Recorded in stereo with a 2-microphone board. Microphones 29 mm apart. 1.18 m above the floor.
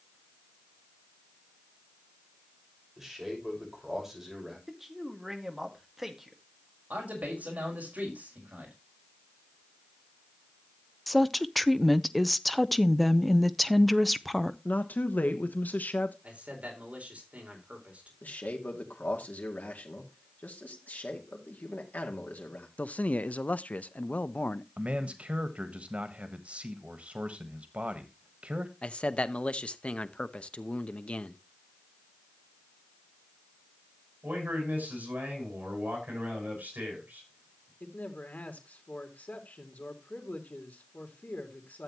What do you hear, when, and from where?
3.0 s a man speaking: 10° right (ahead or behind), 6.5 m
4.7 s a man speaking: 5° right (ahead or behind), 1.8 m
6.9 s a man speaking: 65° right (ahead or behind), 5.5 m
11.1 s a woman speaking: centre (ahead or behind), 0.6 m
14.7 s a woman speaking: 70° left (ahead or behind), 1.0 m
16.2 s a man speaking: 50° right (ahead or behind), 4.5 m
18.2 s a man speaking: 75° left (ahead or behind), 2.5 m
22.8 s a man speaking: 55° left (ahead or behind), 0.7 m
24.8 s a man speaking: 45° right (ahead or behind), 1.3 m
28.8 s a man speaking: 45° left (ahead or behind), 0.8 m
34.2 s a man speaking: 75° right (ahead or behind), 7.5 m
37.8 s a man speaking: 70° left (ahead or behind), 2.5 m